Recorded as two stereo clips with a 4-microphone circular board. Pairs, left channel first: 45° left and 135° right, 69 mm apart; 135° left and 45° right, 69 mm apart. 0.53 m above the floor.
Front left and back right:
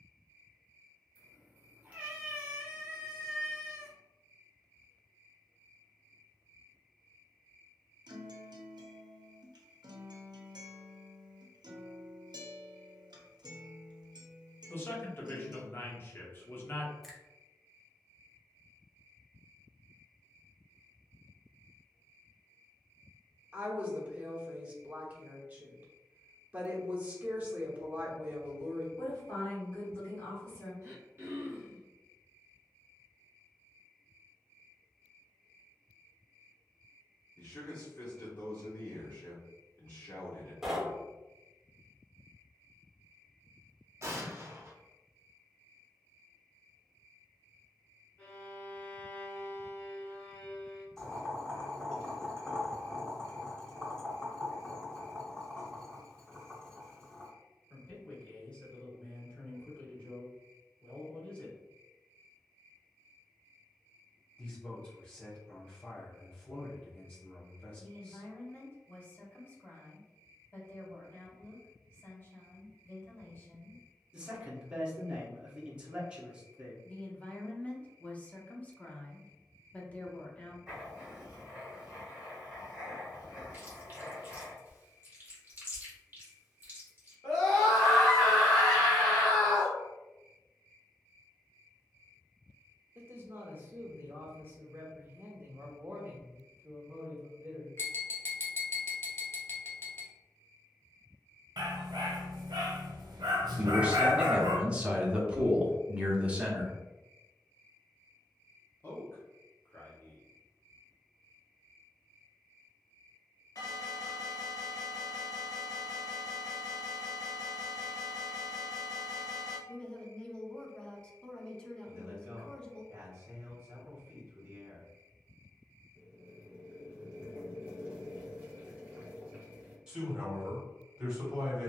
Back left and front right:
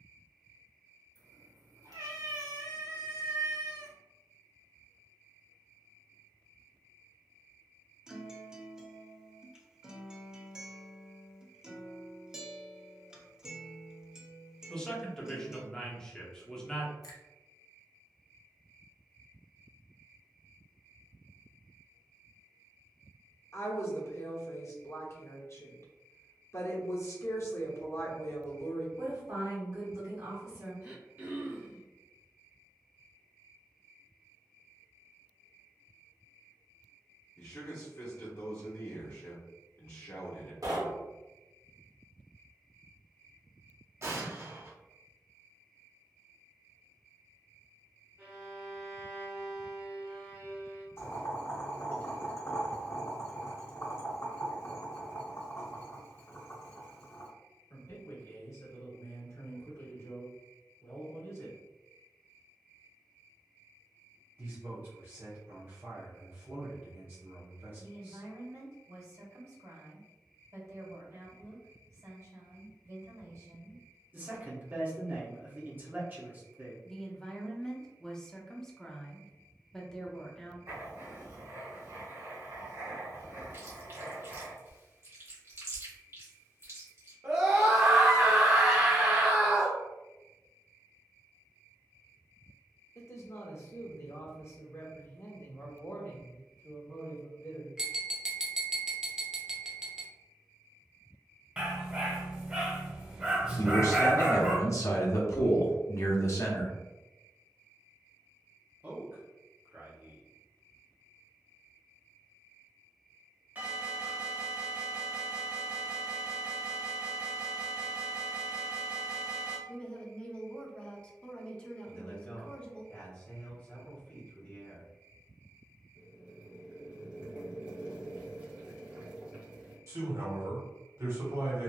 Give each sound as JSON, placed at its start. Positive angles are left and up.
{"t": 1.1, "sound": "a cat meowing", "azimuth_deg": -65, "distance_m": 1.4}
{"t": 8.1, "sound": "a guitar", "azimuth_deg": -125, "distance_m": 0.6}
{"t": 14.7, "sound": "a man speaking", "azimuth_deg": 60, "distance_m": 0.9}
{"t": 17.0, "sound": "a finger snap", "azimuth_deg": 135, "distance_m": 0.7}
{"t": 23.5, "sound": "a woman speaking", "azimuth_deg": 165, "distance_m": 1.0}
{"t": 29.0, "sound": "a woman speaking", "azimuth_deg": -5, "distance_m": 1.3}
{"t": 30.8, "sound": "throat clearing", "azimuth_deg": -95, "distance_m": 1.2}
{"t": 37.4, "sound": "a man speaking", "azimuth_deg": 90, "distance_m": 1.2}
{"t": 40.6, "sound": "knocking", "azimuth_deg": -50, "distance_m": 0.8}
{"t": 44.0, "sound": "an explosion", "azimuth_deg": -90, "distance_m": 0.7}
{"t": 48.2, "sound": "a violin", "azimuth_deg": -10, "distance_m": 1.7}
{"t": 51.0, "sound": "boiling", "azimuth_deg": 125, "distance_m": 1.4}
{"t": 57.7, "sound": "a man speaking", "azimuth_deg": 110, "distance_m": 1.2}
{"t": 64.4, "sound": "a man speaking", "azimuth_deg": -10, "distance_m": 0.8}
{"t": 67.8, "sound": "a woman speaking", "azimuth_deg": -10, "distance_m": 1.8}
{"t": 74.1, "sound": "a man speaking", "azimuth_deg": -75, "distance_m": 1.0}
{"t": 76.8, "sound": "a woman speaking", "azimuth_deg": 65, "distance_m": 0.7}
{"t": 80.7, "sound": "writing", "azimuth_deg": -65, "distance_m": 1.9}
{"t": 83.5, "sound": "chewing", "azimuth_deg": -80, "distance_m": 1.5}
{"t": 87.2, "sound": "a scream", "azimuth_deg": -20, "distance_m": 0.9}
{"t": 93.0, "sound": "a man speaking", "azimuth_deg": 175, "distance_m": 1.1}
{"t": 97.8, "sound": "tapping", "azimuth_deg": 25, "distance_m": 0.7}
{"t": 101.6, "sound": "a dog barking", "azimuth_deg": -120, "distance_m": 0.8}
{"t": 103.6, "sound": "a man speaking", "azimuth_deg": 155, "distance_m": 0.9}
{"t": 108.8, "sound": "a man speaking", "azimuth_deg": 5, "distance_m": 1.1}
{"t": 113.5, "sound": "an alarm", "azimuth_deg": 15, "distance_m": 1.3}
{"t": 119.7, "sound": "a woman speaking", "azimuth_deg": 90, "distance_m": 0.6}
{"t": 121.8, "sound": "a man speaking", "azimuth_deg": -170, "distance_m": 1.4}
{"t": 126.0, "sound": "boiling", "azimuth_deg": -100, "distance_m": 1.5}
{"t": 129.9, "sound": "a man speaking", "azimuth_deg": -60, "distance_m": 1.8}